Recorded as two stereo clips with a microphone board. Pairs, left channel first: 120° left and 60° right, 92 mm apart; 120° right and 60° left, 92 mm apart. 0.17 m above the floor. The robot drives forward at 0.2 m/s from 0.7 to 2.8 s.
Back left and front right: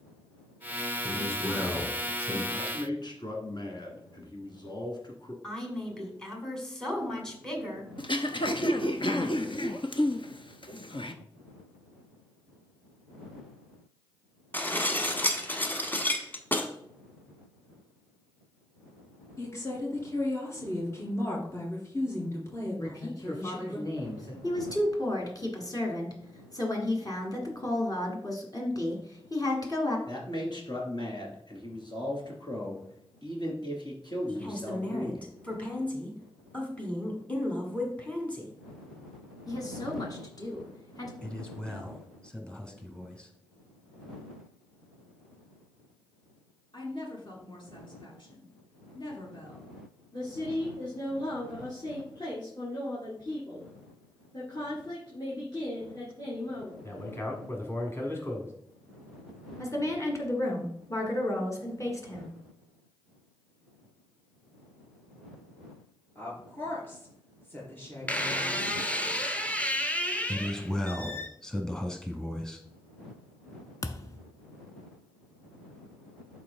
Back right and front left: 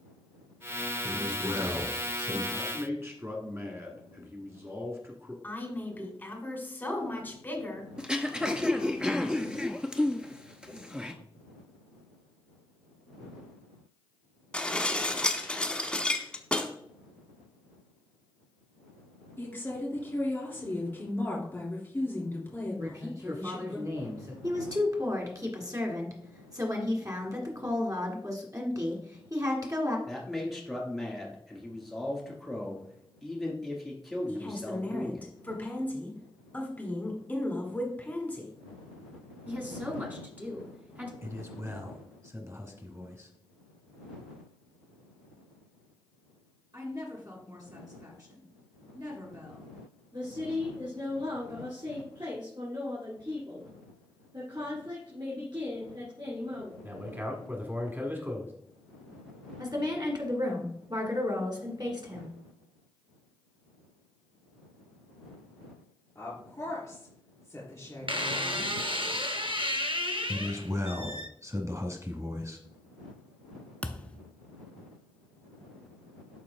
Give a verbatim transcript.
It is well, said that made Strut mad, and he resolved to... Cr I may be ever so much bigger. He excited the curiosity of King Mark by refusing to play a Repeat your father's names. He was too poor to keep a servant, so when he found that the coal hod was empty, he had to go up. That made Strut mad, and he resolved to crow, even if he killed he himself. He has the merit, for Pansy, of being in love with Pansy. He has so much to do, and... It is well, said the husky voice. I never felt more satisfaction. Never, Belle. The city is no longer a safe place for northern people. The conflict may begin at any moment. Now look out, where the foreign cove is closed. As the man entered the room, Margaret arose and faced him. Of course, said the shaggy man. It is well, said the husky voice.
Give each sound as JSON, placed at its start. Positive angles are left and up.
{"t": 1.0, "sound": "a man speaking", "azimuth_deg": 60, "distance_m": 2.5}
{"t": 2.5, "sound": "a man speaking", "azimuth_deg": 110, "distance_m": 1.7}
{"t": 5.4, "sound": "a woman speaking", "azimuth_deg": -165, "distance_m": 1.7}
{"t": 8.0, "sound": "throat clearing", "azimuth_deg": 140, "distance_m": 0.7}
{"t": 14.5, "sound": "dishes clattering", "azimuth_deg": 170, "distance_m": 0.9}
{"t": 19.4, "sound": "a woman speaking", "azimuth_deg": 175, "distance_m": 3.0}
{"t": 22.8, "sound": "a man speaking", "azimuth_deg": 95, "distance_m": 2.5}
{"t": 24.4, "sound": "a woman speaking", "azimuth_deg": 95, "distance_m": 1.9}
{"t": 30.1, "sound": "a man speaking", "azimuth_deg": 150, "distance_m": 2.5}
{"t": 34.3, "sound": "a woman speaking", "azimuth_deg": 180, "distance_m": 1.6}
{"t": 39.5, "sound": "a woman speaking", "azimuth_deg": 125, "distance_m": 1.9}
{"t": 41.2, "sound": "a man speaking", "azimuth_deg": 50, "distance_m": 1.5}
{"t": 46.7, "sound": "a woman speaking", "azimuth_deg": 100, "distance_m": 3.0}
{"t": 50.1, "sound": "a woman speaking", "azimuth_deg": 85, "distance_m": 2.5}
{"t": 56.8, "sound": "a man speaking", "azimuth_deg": 100, "distance_m": 1.2}
{"t": 59.6, "sound": "a woman speaking", "azimuth_deg": 75, "distance_m": 1.7}
{"t": 66.2, "sound": "a woman speaking", "azimuth_deg": -175, "distance_m": 3.5}
{"t": 68.1, "sound": "a squeak", "azimuth_deg": 45, "distance_m": 0.7}
{"t": 70.3, "sound": "a man speaking", "azimuth_deg": 40, "distance_m": 1.2}
{"t": 73.8, "sound": "a thud", "azimuth_deg": 165, "distance_m": 0.6}